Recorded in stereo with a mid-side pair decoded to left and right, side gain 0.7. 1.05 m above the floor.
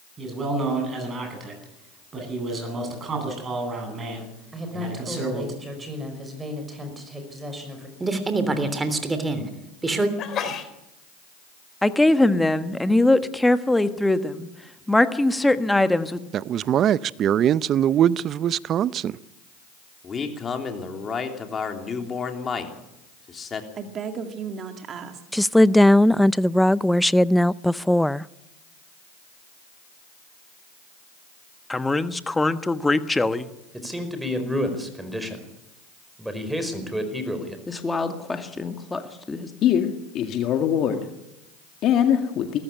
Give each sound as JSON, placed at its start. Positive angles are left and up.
{"t": 0.2, "sound": "a man speaking", "azimuth_deg": -30, "distance_m": 10.0}
{"t": 4.5, "sound": "a woman speaking", "azimuth_deg": -20, "distance_m": 6.0}
{"t": 8.0, "sound": "a woman speaking", "azimuth_deg": -15, "distance_m": 3.5}
{"t": 10.2, "sound": "a sneeze", "azimuth_deg": 40, "distance_m": 4.0}
{"t": 11.8, "sound": "a woman speaking", "azimuth_deg": 5, "distance_m": 1.5}
{"t": 16.3, "sound": "a man speaking", "azimuth_deg": -45, "distance_m": 0.6}
{"t": 20.0, "sound": "a man speaking", "azimuth_deg": 30, "distance_m": 3.5}
{"t": 23.8, "sound": "a woman speaking", "azimuth_deg": -40, "distance_m": 2.5}
{"t": 25.3, "sound": "a woman speaking", "azimuth_deg": 0, "distance_m": 0.5}
{"t": 31.7, "sound": "a man speaking", "azimuth_deg": 10, "distance_m": 1.2}
{"t": 33.7, "sound": "a man speaking", "azimuth_deg": -5, "distance_m": 4.5}
{"t": 37.7, "sound": "a woman speaking", "azimuth_deg": 15, "distance_m": 2.0}
{"t": 39.6, "sound": "a man speaking", "azimuth_deg": 50, "distance_m": 1.9}